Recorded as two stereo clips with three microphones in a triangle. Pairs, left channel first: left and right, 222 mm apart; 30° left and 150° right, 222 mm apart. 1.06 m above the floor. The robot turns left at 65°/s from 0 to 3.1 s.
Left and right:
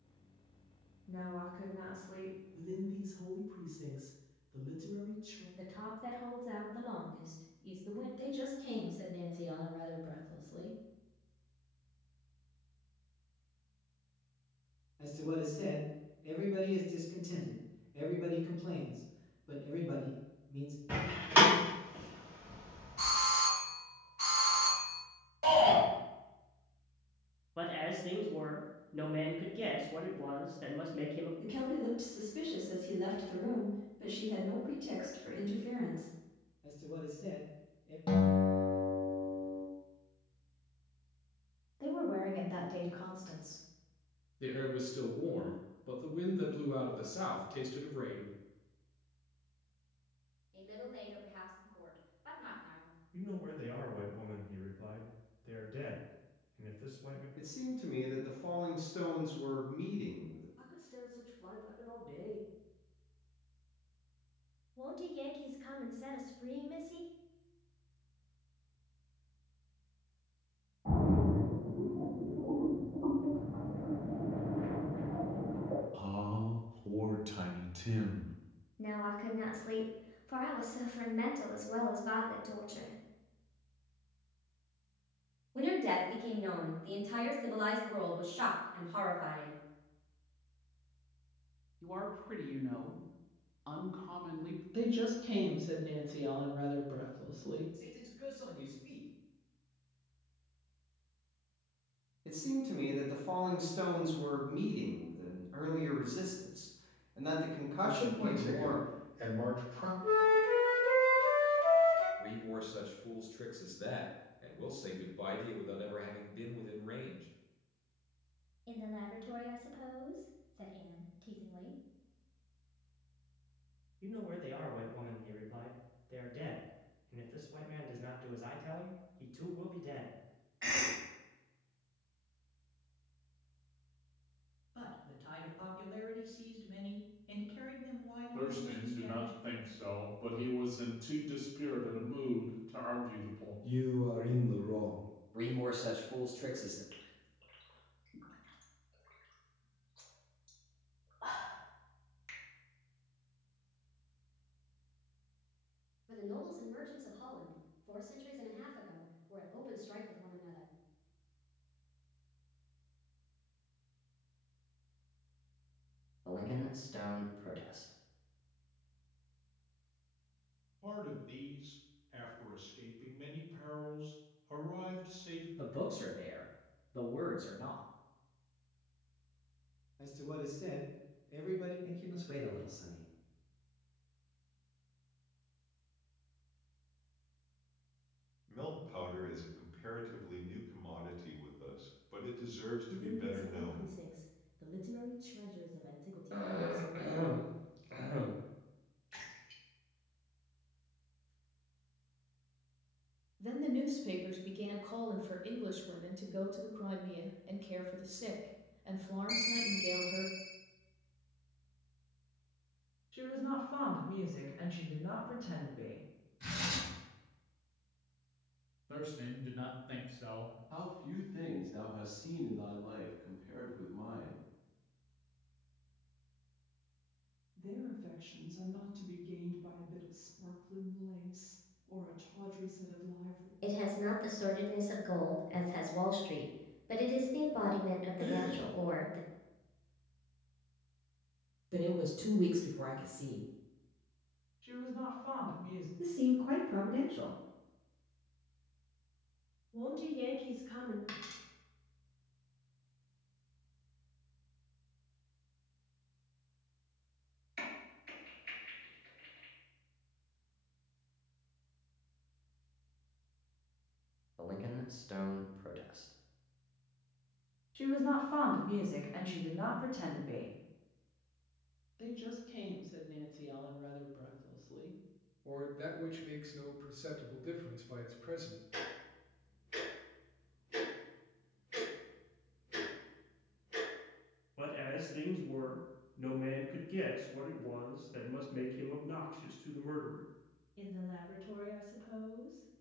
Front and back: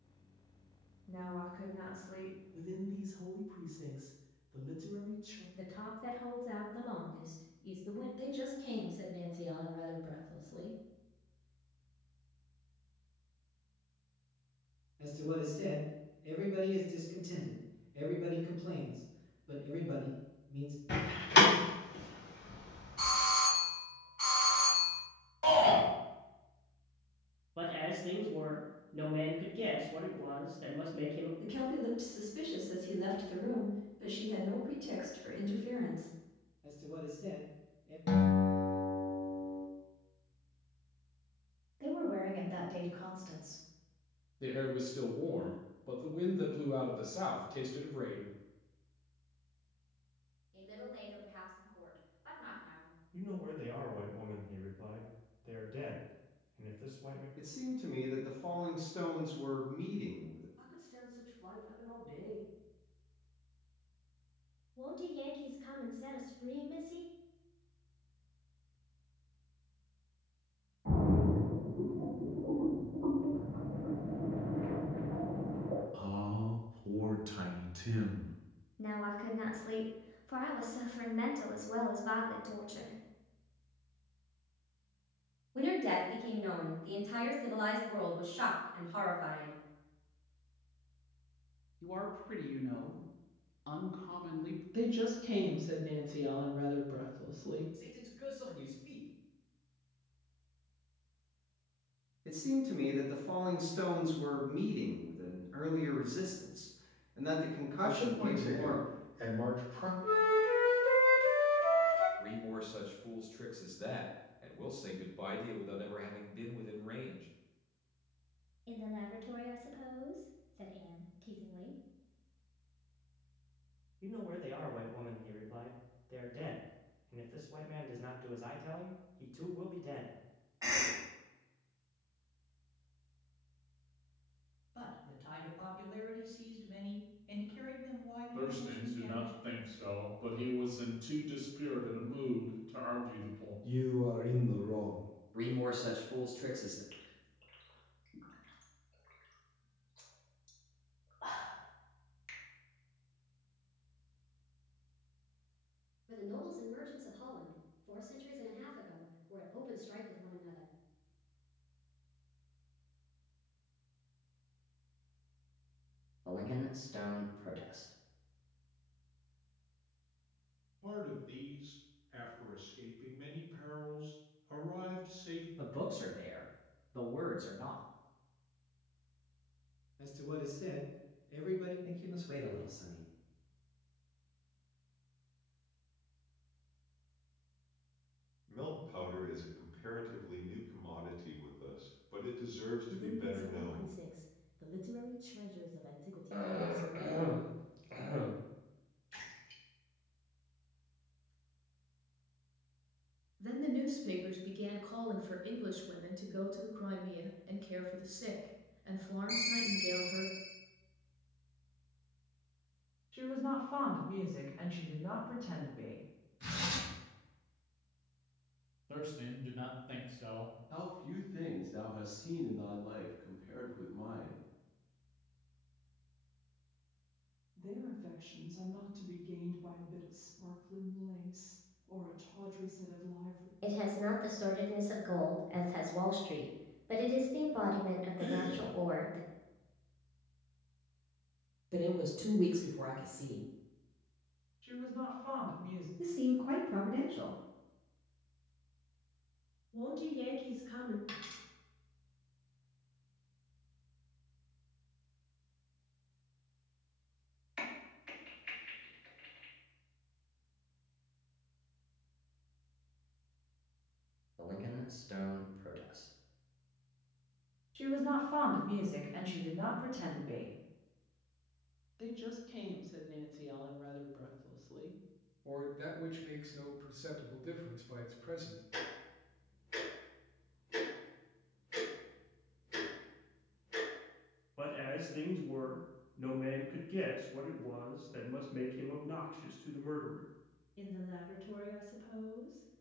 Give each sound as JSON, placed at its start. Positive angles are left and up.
{"t": 1.1, "sound": "a woman speaking", "azimuth_deg": 95, "distance_m": 0.7}
{"t": 2.5, "sound": "a woman speaking", "azimuth_deg": -80, "distance_m": 1.1}
{"t": 5.5, "sound": "a woman speaking", "azimuth_deg": -5, "distance_m": 0.6}
{"t": 8.2, "sound": "a woman speaking", "azimuth_deg": 60, "distance_m": 1.1}
{"t": 15.0, "sound": "a man speaking", "azimuth_deg": 170, "distance_m": 1.5}
{"t": 20.9, "sound": "a door slam", "azimuth_deg": -10, "distance_m": 0.6}
{"t": 23.0, "sound": "a doorbell", "azimuth_deg": -115, "distance_m": 1.8}
{"t": 25.4, "sound": "a shout", "azimuth_deg": -130, "distance_m": 1.8}
{"t": 27.6, "sound": "a man speaking", "azimuth_deg": -175, "distance_m": 0.5}
{"t": 31.4, "sound": "a woman speaking", "azimuth_deg": -145, "distance_m": 1.7}
{"t": 36.6, "sound": "a man speaking", "azimuth_deg": 150, "distance_m": 1.1}
{"t": 38.1, "sound": "a guitar", "azimuth_deg": 30, "distance_m": 0.5}
{"t": 41.8, "sound": "a woman speaking", "azimuth_deg": 165, "distance_m": 0.7}
{"t": 44.4, "sound": "a man speaking", "azimuth_deg": 100, "distance_m": 0.7}
{"t": 50.5, "sound": "a woman speaking", "azimuth_deg": -135, "distance_m": 1.6}
{"t": 53.1, "sound": "a man speaking", "azimuth_deg": -85, "distance_m": 1.1}
{"t": 57.4, "sound": "a man speaking", "azimuth_deg": 90, "distance_m": 0.5}
{"t": 60.6, "sound": "a man speaking", "azimuth_deg": 155, "distance_m": 1.2}
{"t": 64.8, "sound": "a woman speaking", "azimuth_deg": 0, "distance_m": 0.7}
{"t": 70.8, "sound": "a splash", "azimuth_deg": -155, "distance_m": 1.4}
{"t": 75.9, "sound": "a man speaking", "azimuth_deg": -155, "distance_m": 0.5}
{"t": 78.8, "sound": "a woman speaking", "azimuth_deg": 50, "distance_m": 0.6}
{"t": 85.5, "sound": "a woman speaking", "azimuth_deg": -155, "distance_m": 1.5}
{"t": 91.8, "sound": "a woman speaking", "azimuth_deg": -10, "distance_m": 0.5}
{"t": 94.7, "sound": "a woman speaking", "azimuth_deg": -135, "distance_m": 0.8}
{"t": 97.7, "sound": "a man speaking", "azimuth_deg": 50, "distance_m": 1.1}
{"t": 102.2, "sound": "a man speaking", "azimuth_deg": -155, "distance_m": 0.9}
{"t": 107.8, "sound": "a man speaking", "azimuth_deg": -135, "distance_m": 1.6}
{"t": 110.0, "sound": "a flute", "azimuth_deg": 55, "distance_m": 0.6}
{"t": 112.2, "sound": "a man speaking", "azimuth_deg": 115, "distance_m": 0.7}
{"t": 118.7, "sound": "a woman speaking", "azimuth_deg": -135, "distance_m": 0.7}
{"t": 124.0, "sound": "a man speaking", "azimuth_deg": -75, "distance_m": 1.1}
{"t": 130.6, "sound": "a cough", "azimuth_deg": -75, "distance_m": 0.8}
{"t": 134.8, "sound": "a man speaking", "azimuth_deg": 70, "distance_m": 0.9}
{"t": 138.3, "sound": "a man speaking", "azimuth_deg": -165, "distance_m": 1.3}
{"t": 143.6, "sound": "a man speaking", "azimuth_deg": 95, "distance_m": 0.8}
{"t": 145.3, "sound": "a man speaking", "azimuth_deg": -150, "distance_m": 1.2}
{"t": 146.9, "sound": "a gasp", "azimuth_deg": -25, "distance_m": 1.0}
{"t": 152.3, "sound": "a finger snap", "azimuth_deg": -15, "distance_m": 0.9}
{"t": 156.1, "sound": "a woman speaking", "azimuth_deg": -125, "distance_m": 1.4}
{"t": 166.2, "sound": "a man speaking", "azimuth_deg": 150, "distance_m": 1.2}
{"t": 170.8, "sound": "a man speaking", "azimuth_deg": -150, "distance_m": 1.0}
{"t": 175.6, "sound": "a man speaking", "azimuth_deg": 140, "distance_m": 1.1}
{"t": 180.0, "sound": "a man speaking", "azimuth_deg": 15, "distance_m": 0.6}
{"t": 181.8, "sound": "a man speaking", "azimuth_deg": -130, "distance_m": 1.0}
{"t": 188.5, "sound": "a man speaking", "azimuth_deg": 0, "distance_m": 0.8}
{"t": 192.9, "sound": "a woman speaking", "azimuth_deg": -125, "distance_m": 0.5}
{"t": 196.3, "sound": "a cough", "azimuth_deg": -105, "distance_m": 0.6}
{"t": 199.1, "sound": "a splash", "azimuth_deg": -175, "distance_m": 1.4}
{"t": 203.4, "sound": "a woman speaking", "azimuth_deg": -150, "distance_m": 0.6}
{"t": 209.3, "sound": "a ringtone", "azimuth_deg": 105, "distance_m": 0.7}
{"t": 213.1, "sound": "a woman speaking", "azimuth_deg": 120, "distance_m": 0.6}
{"t": 216.4, "sound": "tearing paper", "azimuth_deg": -125, "distance_m": 1.5}
{"t": 218.9, "sound": "a man speaking", "azimuth_deg": -100, "distance_m": 0.6}
{"t": 220.7, "sound": "a man speaking", "azimuth_deg": -20, "distance_m": 1.1}
{"t": 227.6, "sound": "a woman speaking", "azimuth_deg": -75, "distance_m": 0.8}
{"t": 233.6, "sound": "a woman speaking", "azimuth_deg": 130, "distance_m": 0.7}
{"t": 238.2, "sound": "a cough", "azimuth_deg": -135, "distance_m": 1.1}
{"t": 241.7, "sound": "a woman speaking", "azimuth_deg": -105, "distance_m": 1.1}
{"t": 244.6, "sound": "a woman speaking", "azimuth_deg": -140, "distance_m": 1.7}
{"t": 246.0, "sound": "a woman speaking", "azimuth_deg": -85, "distance_m": 0.5}
{"t": 249.7, "sound": "a woman speaking", "azimuth_deg": 10, "distance_m": 0.7}
{"t": 251.1, "sound": "a dropped coin", "azimuth_deg": 160, "distance_m": 0.5}
{"t": 257.6, "sound": "a crack", "azimuth_deg": -65, "distance_m": 0.8}
{"t": 264.4, "sound": "a man speaking", "azimuth_deg": -175, "distance_m": 0.5}
{"t": 267.8, "sound": "a woman speaking", "azimuth_deg": 170, "distance_m": 0.8}
{"t": 272.0, "sound": "a woman speaking", "azimuth_deg": 120, "distance_m": 0.6}
{"t": 275.4, "sound": "a man speaking", "azimuth_deg": -125, "distance_m": 0.8}
{"t": 278.7, "sound": "ticking", "azimuth_deg": -45, "distance_m": 1.2}
{"t": 284.6, "sound": "a man speaking", "azimuth_deg": 110, "distance_m": 0.9}
{"t": 290.8, "sound": "a woman speaking", "azimuth_deg": -25, "distance_m": 1.4}